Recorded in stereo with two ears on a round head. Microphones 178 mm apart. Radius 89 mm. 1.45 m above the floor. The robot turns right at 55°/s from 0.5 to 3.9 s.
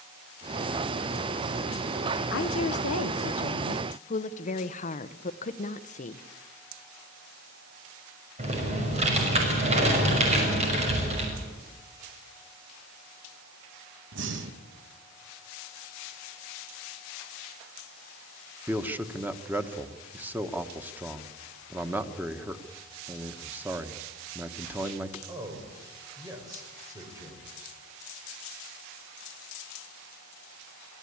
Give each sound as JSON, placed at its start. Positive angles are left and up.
{"t": 2.3, "sound": "a woman speaking", "azimuth_deg": 55, "distance_m": 0.9}
{"t": 8.4, "sound": "typing on a keyboard", "side_deg": -35, "distance_m": 6.0}
{"t": 14.1, "sound": "breathing", "side_deg": -65, "distance_m": 1.5}
{"t": 18.7, "sound": "a man speaking", "side_deg": -10, "distance_m": 1.2}
{"t": 25.3, "sound": "a man speaking", "side_deg": -20, "distance_m": 5.0}